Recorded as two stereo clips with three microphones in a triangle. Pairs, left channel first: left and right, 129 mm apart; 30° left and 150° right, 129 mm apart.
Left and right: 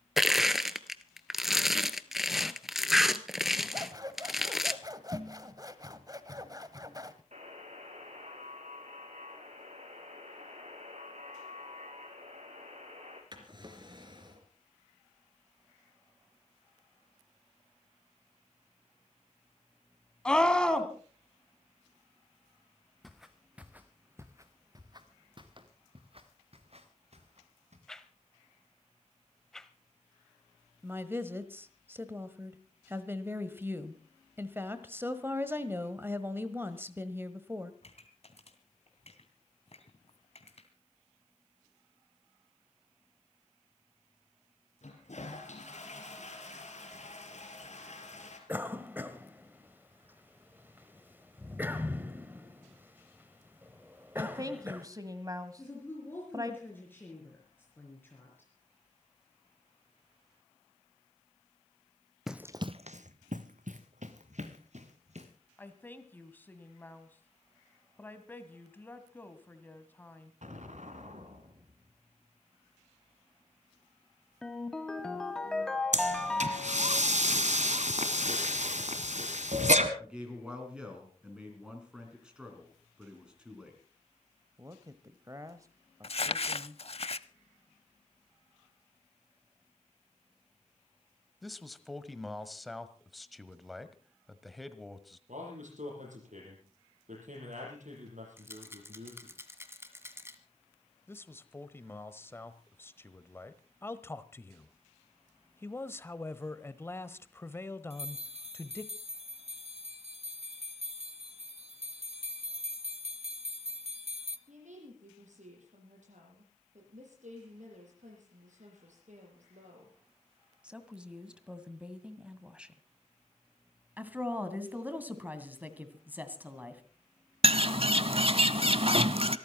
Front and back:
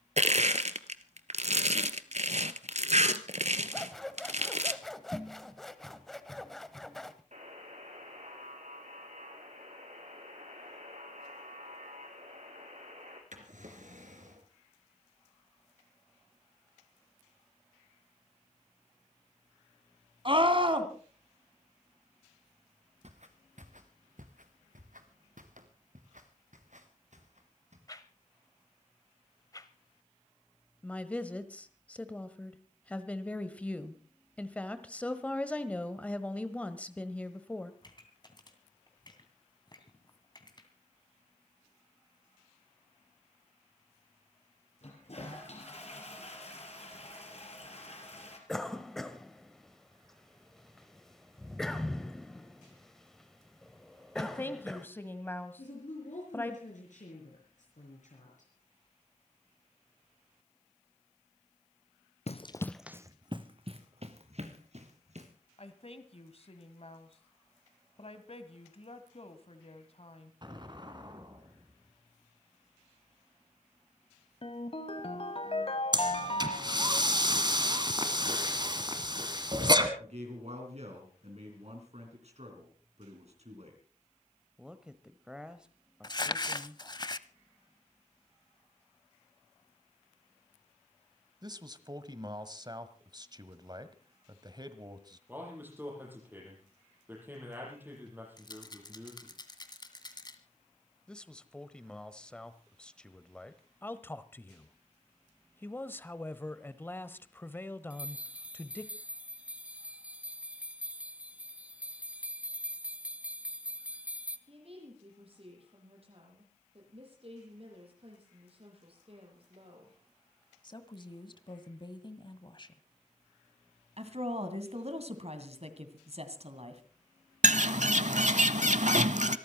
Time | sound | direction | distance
0.2 | crushing | straight behind | 0.8 m
3.7 | scissors | 55° right | 1.1 m
7.3 | a buzzer | 120° right | 3.5 m
13.3 | a drawer | 145° right | 3 m
20.2 | a scream | 170° left | 2.5 m
23.0 | footsteps | straight behind | 1.7 m
27.9 | a whoosh | 10° left | 1.0 m
30.8 | a woman speaking | 40° right | 1.3 m
37.8 | a pop | 75° left | 2.5 m
44.8 | a toilet flushing | 65° left | 4 m
48.5 | a cough | 50° right | 1.3 m
54.1 | a woman speaking | 40° right | 1.3 m
55.6 | a woman speaking | 15° left | 5 m
62.3 | running footsteps | straight ahead | 0.8 m
65.6 | a woman speaking | 20° left | 1.8 m
70.4 | an explosion | 95° right | 2 m
74.4 | a ringtone | 5° left | 1.4 m
75.9 | breathing | 95° right | 1.5 m
80.0 | a man speaking | 170° right | 3 m
84.6 | a man speaking | 75° right | 1.0 m
86.0 | crumpling | 75° left | 0.5 m
91.4 | a man speaking | straight behind | 1.4 m
95.3 | a man speaking | 75° right | 8 m
98.4 | a rattle | 20° right | 1.7 m
101.1 | a man speaking | 100° left | 1.1 m
103.8 | a man speaking | 70° left | 0.9 m
107.9 | a bell | 70° right | 1.2 m
114.5 | a woman speaking | 110° right | 9 m
120.6 | a woman speaking | 10° right | 1.5 m
124.0 | a woman speaking | 165° right | 2 m
127.4 | a bird | 130° right | 0.7 m